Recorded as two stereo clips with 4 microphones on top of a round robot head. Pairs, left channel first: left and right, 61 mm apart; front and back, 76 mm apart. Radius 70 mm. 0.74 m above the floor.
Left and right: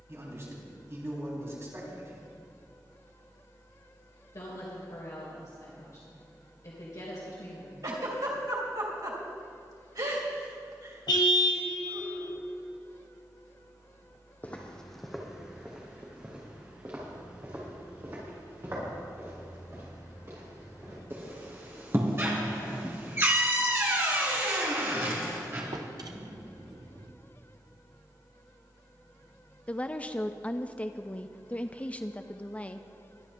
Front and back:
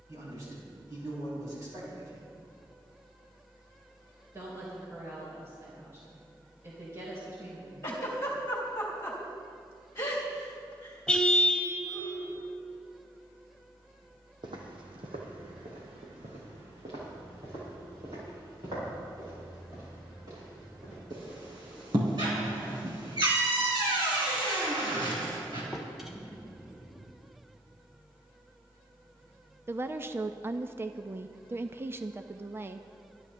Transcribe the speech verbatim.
He understood. He knew what was expected of him. Don't let them corral us, I cautioned. If they get us between them. The letter showed unmistakably their impatience at the delay.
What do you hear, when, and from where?
0.1 s a man speaking: 135° right, 5.5 m
4.3 s a woman speaking: 125° left, 3 m
7.8 s a giggle: 65° right, 2.5 m
11.1 s a car horn: 85° left, 2 m
14.4 s footsteps: 155° left, 2 m; by 21.0 s 135° right, 11 m
21.1 s a squeak: 140° right, 4 m
25.7 s a drawer: 95° right, 1.2 m
29.7 s a woman speaking: 145° left, 0.6 m